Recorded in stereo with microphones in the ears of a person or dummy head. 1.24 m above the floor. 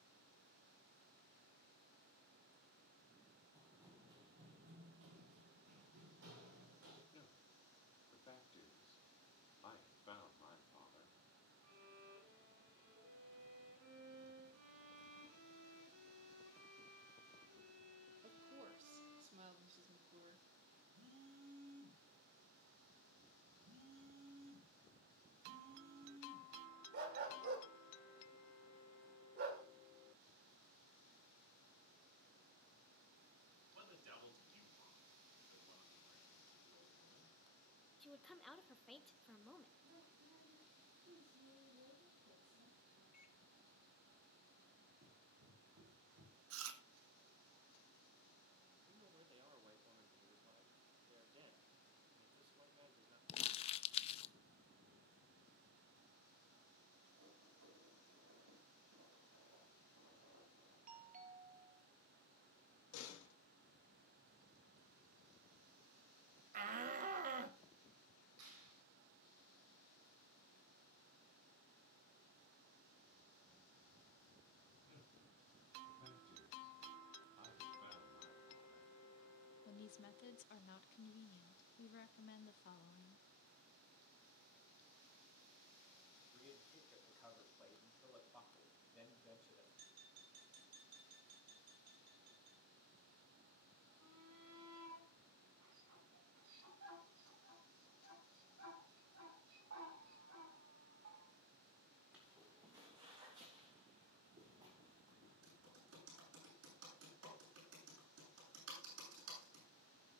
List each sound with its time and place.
3.5 s running footsteps: 10° right (ahead or behind), 2 m; by 7.0 s 55° right (ahead or behind), 4 m
7.1 s a man speaking: 30° left (ahead or behind), 1.9 m
11.6 s a violin: 60° right (ahead or behind), 10 m
18.2 s a woman speaking: 35° right (ahead or behind), 1.6 m
20.9 s a phone buzzing: 75° right (ahead or behind), 3.5 m
26.9 s a dog barking: 45° right (ahead or behind), 1.5 m
33.7 s a man speaking: 85° right, 5 m
38.0 s a woman speaking: centre (ahead or behind), 1.1 m
39.8 s a woman speaking: 75° right (ahead or behind), 7.5 m
43.1 s a microwave: 45° left (ahead or behind), 2.5 m
45.0 s running footsteps: 40° right (ahead or behind), 4.5 m; by 46.3 s 55° right (ahead or behind), 5 m
46.5 s chewing: 75° right (ahead or behind), 1.2 m
48.9 s a man speaking: 30° right (ahead or behind), 1.1 m
53.3 s crumpling: 30° left (ahead or behind), 0.5 m
57.2 s writing: 75° right (ahead or behind), 7 m
60.9 s a doorbell: 35° right (ahead or behind), 0.8 m
62.9 s a door slam: 80° left, 1.6 m
66.5 s a shout: 45° right (ahead or behind), 0.7 m
68.4 s a clap: 80° right, 9 m
74.9 s a man speaking: 25° right (ahead or behind), 6 m
79.7 s a woman speaking: 55° left (ahead or behind), 0.8 m
86.3 s a man speaking: centre (ahead or behind), 3 m
89.8 s tapping: 80° right, 8 m
94.0 s a shout: 85° right, 6.5 m
99.7 s a bell: 75° right (ahead or behind), 2.5 m
102.1 s footsteps: centre (ahead or behind), 2 m; by 105.3 s 35° right (ahead or behind), 6.5 m
105.4 s typing on a keyboard: 80° right, 8 m